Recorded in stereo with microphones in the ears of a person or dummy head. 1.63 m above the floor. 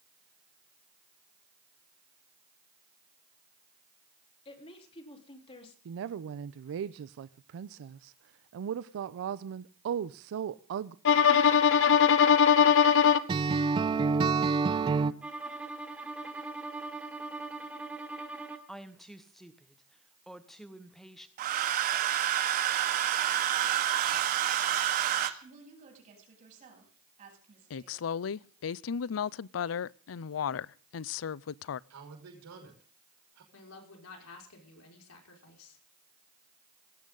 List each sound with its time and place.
4.5 s a woman speaking: 30° left (ahead or behind), 4 m
5.8 s a woman speaking: 55° right (ahead or behind), 0.7 m
11.1 s a violin: 70° left (ahead or behind), 1.1 m
13.3 s a guitar: 25° right (ahead or behind), 0.8 m
15.2 s a violin: centre (ahead or behind), 1.4 m
18.7 s a woman speaking: 5° left (ahead or behind), 1.5 m
21.4 s a hair dryer: 40° right (ahead or behind), 1.6 m
25.4 s a woman speaking: 40° right (ahead or behind), 9.5 m
27.7 s a woman speaking: 70° left (ahead or behind), 0.5 m
31.9 s a man speaking: 85° right, 6 m
33.5 s a woman speaking: 85° left, 6 m